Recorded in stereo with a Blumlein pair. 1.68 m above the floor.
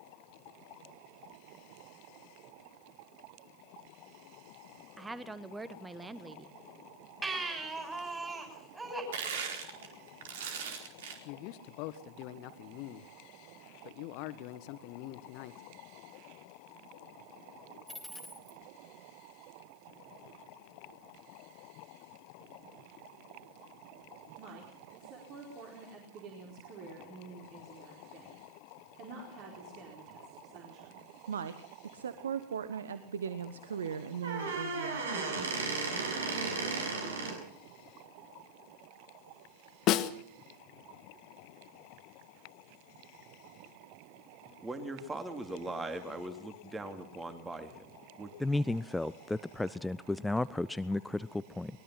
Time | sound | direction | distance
5.0 | a woman speaking | 10° right | 1.4 m
7.2 | a baby crying | 15° right | 6.5 m
9.1 | crushing | 55° right | 4.5 m
11.2 | a man speaking | 45° left | 1.4 m
17.9 | a dropped coin | straight ahead | 3.5 m
24.4 | a woman speaking | 40° right | 4.5 m
31.3 | a woman speaking | 65° right | 1.1 m
34.2 | a squeak | 65° right | 6.5 m
39.9 | a snare drum | 35° left | 1.4 m
44.6 | a man speaking | 15° right | 2.5 m
48.4 | a man speaking | 5° left | 0.5 m